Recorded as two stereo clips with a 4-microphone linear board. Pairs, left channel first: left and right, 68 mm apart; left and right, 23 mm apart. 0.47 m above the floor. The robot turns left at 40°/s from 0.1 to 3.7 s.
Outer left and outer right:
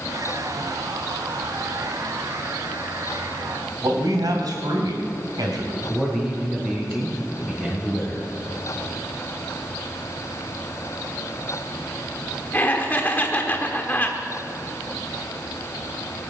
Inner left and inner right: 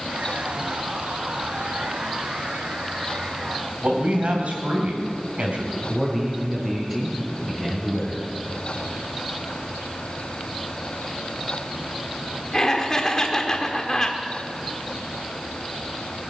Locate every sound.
3.8 s a man speaking: 65° right (ahead or behind), 3 m
5.9 s a man speaking: 5° right (ahead or behind), 3.5 m
12.5 s laughter: 25° left (ahead or behind), 1.1 m